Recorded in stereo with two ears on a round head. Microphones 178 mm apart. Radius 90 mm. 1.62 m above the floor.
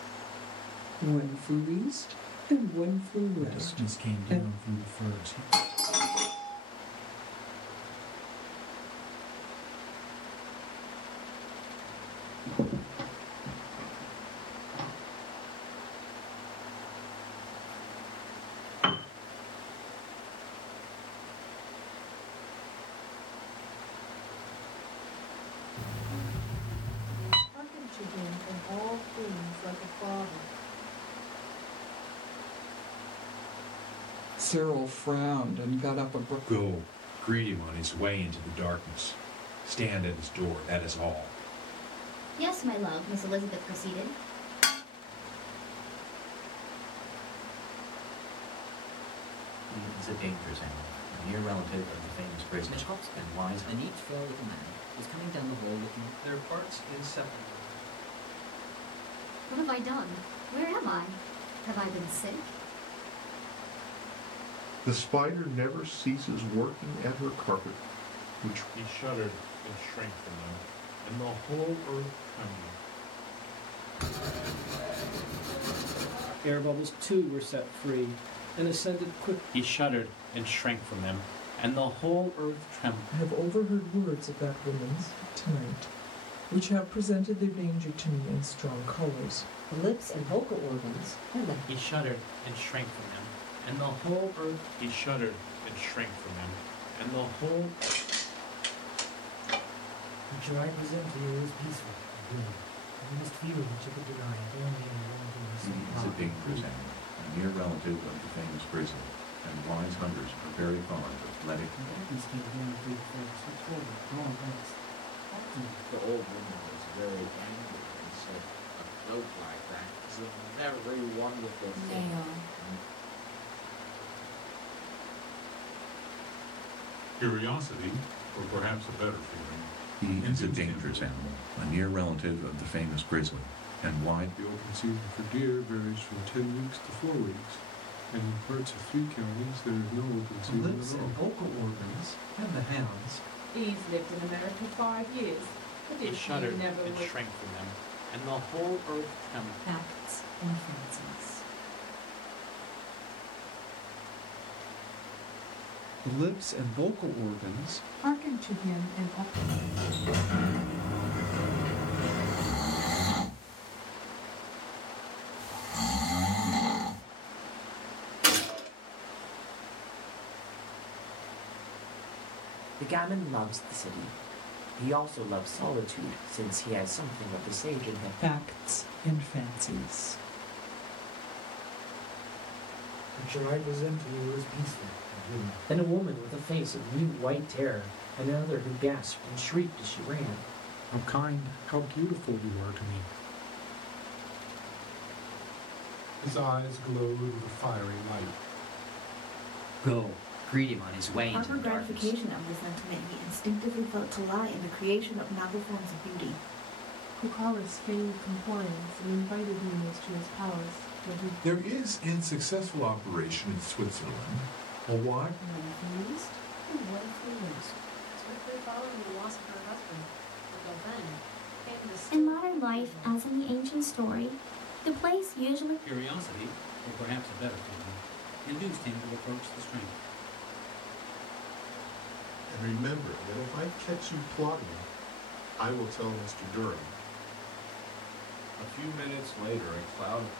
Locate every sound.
1.0 s a woman speaking: 45° right (ahead or behind), 0.9 m
3.4 s a man speaking: 30° right (ahead or behind), 1.4 m
5.5 s a doorbell: 5° left (ahead or behind), 1.2 m
12.5 s a crack: 30° right (ahead or behind), 0.8 m
18.8 s a piano: 10° right (ahead or behind), 0.7 m
25.8 s an alarm clock: 10° right (ahead or behind), 0.8 m
27.5 s a woman speaking: 40° right (ahead or behind), 1.6 m
34.4 s a woman speaking: 30° right (ahead or behind), 0.6 m
36.5 s a man speaking: 40° right (ahead or behind), 1.0 m
42.4 s a woman speaking: 30° right (ahead or behind), 1.1 m
44.6 s dishes clattering: 35° left (ahead or behind), 0.7 m
49.7 s a man speaking: 35° right (ahead or behind), 1.3 m
52.7 s a man speaking: 75° right (ahead or behind), 0.7 m
56.2 s a man speaking: 75° right (ahead or behind), 1.6 m
59.5 s a woman speaking: 55° right (ahead or behind), 1.1 m
64.9 s a man speaking: 40° right (ahead or behind), 0.6 m
68.8 s a man speaking: 20° left (ahead or behind), 0.7 m
74.0 s writing: 15° right (ahead or behind), 2.5 m
76.4 s a man speaking: 45° right (ahead or behind), 0.5 m
79.5 s a man speaking: 35° left (ahead or behind), 0.8 m
83.1 s a woman speaking: 25° left (ahead or behind), 0.7 m
89.7 s a man speaking: 20° left (ahead or behind), 0.8 m
91.7 s a man speaking: 75° right (ahead or behind), 1.0 m
94.8 s a man speaking: 50° left (ahead or behind), 0.7 m
97.8 s crushing: 55° right (ahead or behind), 1.7 m
100.3 s a man speaking: 75° right (ahead or behind), 1.0 m
105.6 s a man speaking: 85° right, 1.0 m
111.8 s a man speaking: 40° right (ahead or behind), 1.0 m
115.9 s a man speaking: 80° right, 1.5 m
121.8 s a woman speaking: 75° right (ahead or behind), 1.3 m
127.2 s a man speaking: 75° right (ahead or behind), 2 m
130.0 s a man speaking: 45° right (ahead or behind), 0.5 m
134.4 s a man speaking: 65° left (ahead or behind), 0.5 m
140.5 s a man speaking: 75° right (ahead or behind), 2 m
143.5 s a woman speaking: 60° right (ahead or behind), 1.1 m
146.0 s a man speaking: centre (ahead or behind), 0.7 m
149.6 s a woman speaking: 65° right (ahead or behind), 0.7 m
156.1 s a man speaking: 50° right (ahead or behind), 0.5 m
158.0 s a woman speaking: 5° left (ahead or behind), 1.1 m
159.3 s a sliding door: 45° left (ahead or behind), 1.0 m
162.3 s snoring: centre (ahead or behind), 0.8 m
168.2 s a gunshot: 35° right (ahead or behind), 1.2 m
172.8 s a woman speaking: 45° right (ahead or behind), 0.9 m
178.2 s a woman speaking: 35° left (ahead or behind), 0.6 m
183.2 s a man speaking: 45° right (ahead or behind), 1.7 m
185.7 s a man speaking: 10° right (ahead or behind), 1.1 m
190.9 s a man speaking: 70° left (ahead or behind), 0.6 m
196.2 s a man speaking: 75° right (ahead or behind), 2 m
199.8 s a man speaking: 5° right (ahead or behind), 0.9 m
201.1 s a woman speaking: 30° right (ahead or behind), 1.5 m
207.2 s a woman speaking: 20° right (ahead or behind), 1.9 m
211.4 s a man speaking: 45° right (ahead or behind), 1.2 m
215.4 s a woman speaking: 60° left (ahead or behind), 0.9 m
218.2 s a woman speaking: 70° right (ahead or behind), 2 m
222.1 s a woman speaking: 80° left, 0.9 m
225.8 s a man speaking: 40° left (ahead or behind), 0.8 m
232.5 s a man speaking: 70° right (ahead or behind), 1.8 m
238.6 s a man speaking: 50° right (ahead or behind), 2.0 m